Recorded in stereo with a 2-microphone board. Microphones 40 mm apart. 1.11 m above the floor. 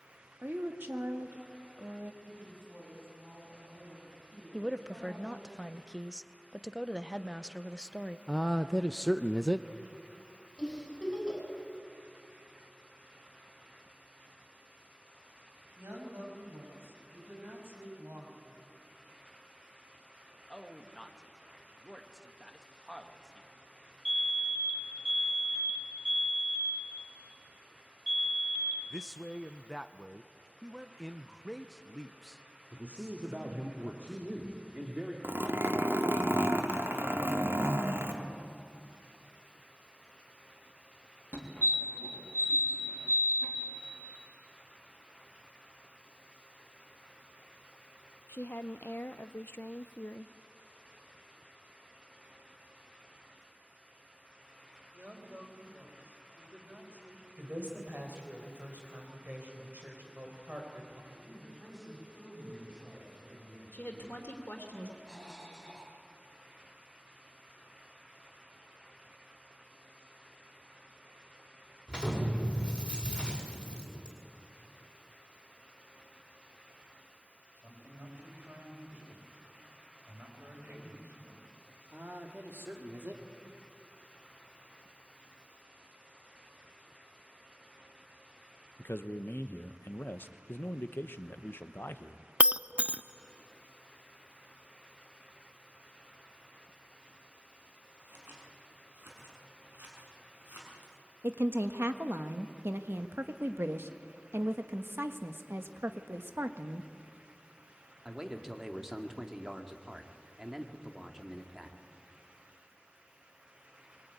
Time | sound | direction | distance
0.4 | a woman speaking | 60° right (ahead or behind) | 2 m
2.2 | a woman speaking | 20° right (ahead or behind) | 9 m
4.5 | a woman speaking | 20° right (ahead or behind) | 0.8 m
8.3 | a man speaking | centre (ahead or behind) | 0.5 m
10.6 | a giggle | 20° left (ahead or behind) | 6.5 m
15.8 | a man speaking | 85° right | 6.5 m
20.5 | a man speaking | 15° left (ahead or behind) | 1.9 m
24.1 | a fire alarm | 5° right (ahead or behind) | 10 m
28.9 | a man speaking | 5° right (ahead or behind) | 0.7 m
32.7 | a man speaking | 35° right (ahead or behind) | 2.5 m
35.2 | a zipper | 80° right | 1.8 m
41.3 | a fire alarm | 45° left (ahead or behind) | 3.5 m
48.3 | a woman speaking | 60° left (ahead or behind) | 0.6 m
54.9 | a man speaking | 40° right (ahead or behind) | 5.5 m
57.4 | a woman speaking | 45° right (ahead or behind) | 4 m
61.1 | a man speaking | 10° left (ahead or behind) | 8.5 m
63.7 | a woman speaking | 55° left (ahead or behind) | 3 m
65.0 | a cough | 15° left (ahead or behind) | 9.5 m
71.9 | an explosion | 25° right (ahead or behind) | 4.5 m
77.6 | a man speaking | 55° right (ahead or behind) | 7 m
81.9 | a man speaking | 65° right (ahead or behind) | 2.5 m
88.8 | a man speaking | 60° left (ahead or behind) | 1.0 m
92.4 | breaking glass | 30° right (ahead or behind) | 0.5 m
98.0 | scissors | 55° right (ahead or behind) | 6 m
101.2 | a woman speaking | 75° right (ahead or behind) | 1.4 m
108.0 | a man speaking | 10° right (ahead or behind) | 2.0 m